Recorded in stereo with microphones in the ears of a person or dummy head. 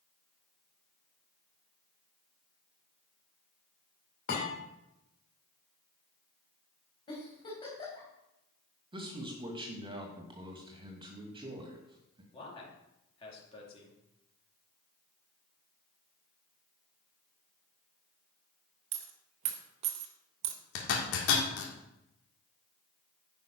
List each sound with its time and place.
4.3 s a thud: 55° left (ahead or behind), 2.5 m
7.1 s a giggle: 30° left (ahead or behind), 3 m
8.9 s a man speaking: 25° right (ahead or behind), 1.9 m
12.3 s a man speaking: 30° left (ahead or behind), 2.5 m
18.9 s a dropped coin: 35° right (ahead or behind), 0.8 m
20.8 s a zipper: 75° left (ahead or behind), 2.0 m